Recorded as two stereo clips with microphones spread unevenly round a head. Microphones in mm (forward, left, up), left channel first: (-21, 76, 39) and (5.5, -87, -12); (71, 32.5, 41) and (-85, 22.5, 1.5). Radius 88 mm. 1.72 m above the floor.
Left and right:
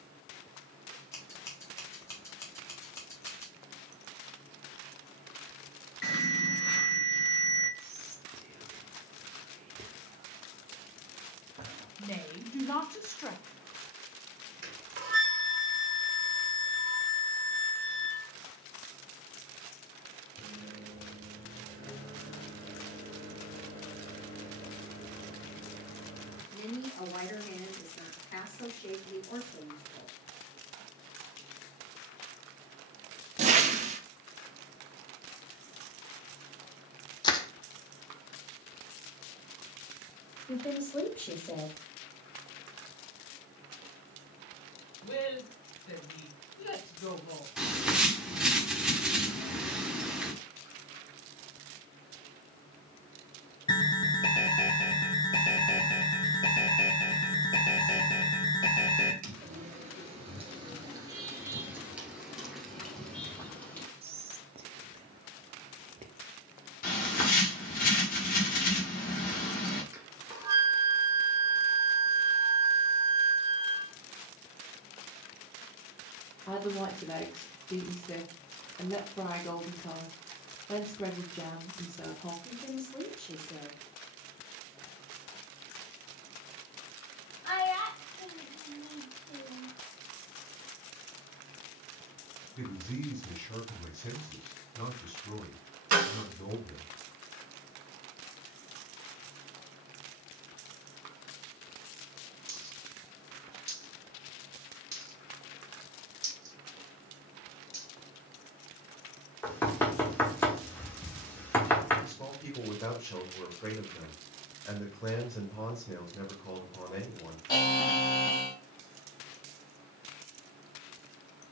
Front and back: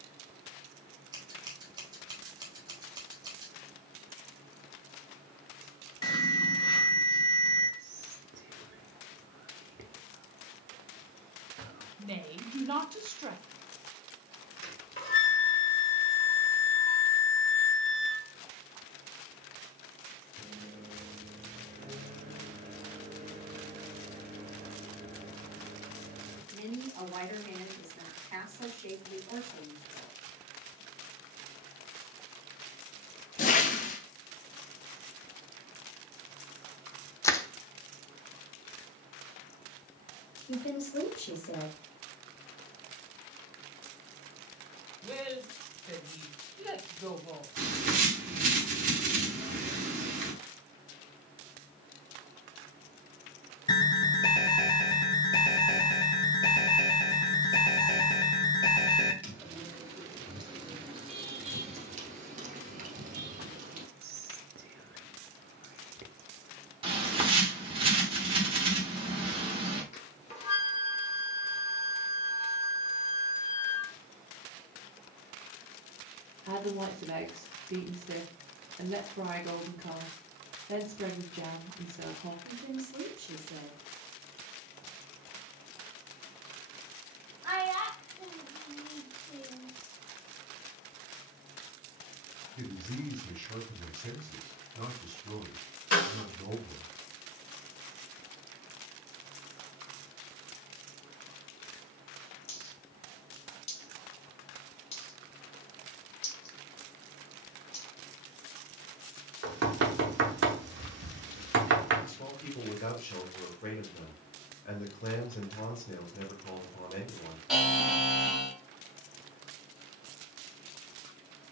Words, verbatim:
Nay, do not distract. Many a wider man is not cast so shapely or so useful. You've been asleep, she said. Well, said he, let's go home. Add the whites of eggs, beaten stiff, and let fry golden colour. Then spread with jam and serve hot. You've been asleep, she said. I actually need to. The disease has sharpened my senses, not destroyed, not dulled them. Small people without children were afraid of them, and the clams and pond snails never called upon anyone.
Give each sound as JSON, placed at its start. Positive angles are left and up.
{"t": 1.1, "sound": "scissors", "azimuth_deg": 115, "distance_m": 1.3}
{"t": 6.0, "sound": "an alarm", "azimuth_deg": 70, "distance_m": 1.3}
{"t": 7.8, "sound": "whispering", "azimuth_deg": -140, "distance_m": 0.8}
{"t": 12.0, "sound": "a woman speaking", "azimuth_deg": 125, "distance_m": 0.7}
{"t": 14.6, "sound": "a flute", "azimuth_deg": -35, "distance_m": 2.0}
{"t": 20.4, "sound": "a microwave", "azimuth_deg": 145, "distance_m": 2.5}
{"t": 26.5, "sound": "a woman speaking", "azimuth_deg": 135, "distance_m": 3.0}
{"t": 33.4, "sound": "a whoosh", "azimuth_deg": -25, "distance_m": 0.6}
{"t": 37.2, "sound": "crushing", "azimuth_deg": 60, "distance_m": 0.6}
{"t": 40.5, "sound": "a woman speaking", "azimuth_deg": 20, "distance_m": 1.6}
{"t": 45.0, "sound": "a woman speaking", "azimuth_deg": 100, "distance_m": 1.5}
{"t": 47.6, "sound": "a bird", "azimuth_deg": 165, "distance_m": 1.5}
{"t": 53.7, "sound": "an alarm", "azimuth_deg": 50, "distance_m": 0.6}
{"t": 59.2, "sound": "footsteps", "azimuth_deg": -75, "distance_m": 1.8}
{"t": 64.0, "sound": "whispering", "azimuth_deg": -145, "distance_m": 0.6}
{"t": 66.8, "sound": "a bird", "azimuth_deg": 125, "distance_m": 1.6}
{"t": 69.9, "sound": "a flute", "azimuth_deg": 5, "distance_m": 1.2}
{"t": 76.5, "sound": "a woman speaking", "azimuth_deg": 155, "distance_m": 1.2}
{"t": 82.5, "sound": "a woman speaking", "azimuth_deg": 175, "distance_m": 1.2}
{"t": 87.4, "sound": "a child speaking", "azimuth_deg": 100, "distance_m": 1.7}
{"t": 92.5, "sound": "a man speaking", "azimuth_deg": 140, "distance_m": 3.0}
{"t": 95.9, "sound": "a snare drum", "azimuth_deg": -30, "distance_m": 1.7}
{"t": 102.5, "sound": "a dropped coin", "azimuth_deg": 0, "distance_m": 1.7}
{"t": 109.4, "sound": "knocking", "azimuth_deg": 170, "distance_m": 1.2}
{"t": 112.0, "sound": "a man speaking", "azimuth_deg": 30, "distance_m": 1.8}
{"t": 117.5, "sound": "a buzzer", "azimuth_deg": 80, "distance_m": 1.4}